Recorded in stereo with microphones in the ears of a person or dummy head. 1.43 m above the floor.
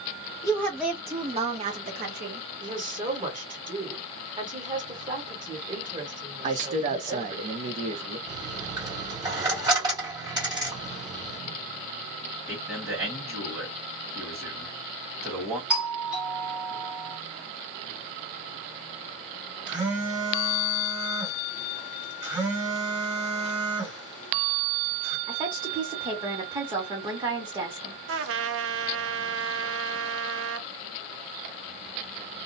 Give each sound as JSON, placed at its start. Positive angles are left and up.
{"t": 0.4, "sound": "a woman speaking", "side_deg": 10, "distance_m": 0.6}
{"t": 2.6, "sound": "a woman speaking", "side_deg": -35, "distance_m": 1.5}
{"t": 6.4, "sound": "a man speaking", "side_deg": -50, "distance_m": 0.8}
{"t": 8.3, "sound": "a dropped coin", "side_deg": -25, "distance_m": 1.9}
{"t": 12.5, "sound": "a man speaking", "side_deg": -20, "distance_m": 1.4}
{"t": 15.7, "sound": "a doorbell", "side_deg": -15, "distance_m": 1.0}
{"t": 19.7, "sound": "a phone buzzing", "side_deg": -30, "distance_m": 1.7}
{"t": 25.3, "sound": "a woman speaking", "side_deg": -30, "distance_m": 1.3}
{"t": 28.1, "sound": "a trumpet", "side_deg": -70, "distance_m": 0.5}